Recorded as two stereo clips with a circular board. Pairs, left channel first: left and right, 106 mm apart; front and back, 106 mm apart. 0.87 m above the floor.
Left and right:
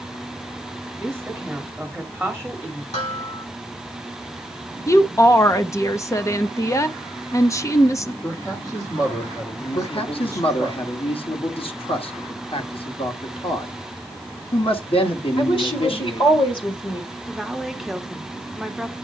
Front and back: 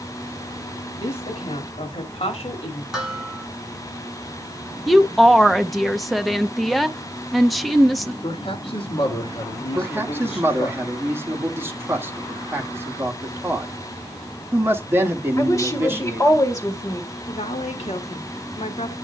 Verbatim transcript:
This account of her partial innocence. "You are a dear," said Anthea, and she and Missus Perhaps his mother had a reasonable, Perhaps his mother had a reasonable distrust of the practice of Doctor Todd, who must then have been I wish you would be always with me. Valerie killed him, my brother.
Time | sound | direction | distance
0.9 | a woman speaking | straight ahead | 1.9 m
2.9 | dishes clattering | 95° left | 7.5 m
4.9 | a woman speaking | 90° left | 0.7 m
8.2 | a man speaking | 35° left | 2.5 m
9.8 | a man speaking | 110° left | 1.4 m
15.4 | a woman speaking | 60° left | 2.5 m
17.3 | a woman speaking | straight ahead | 1.3 m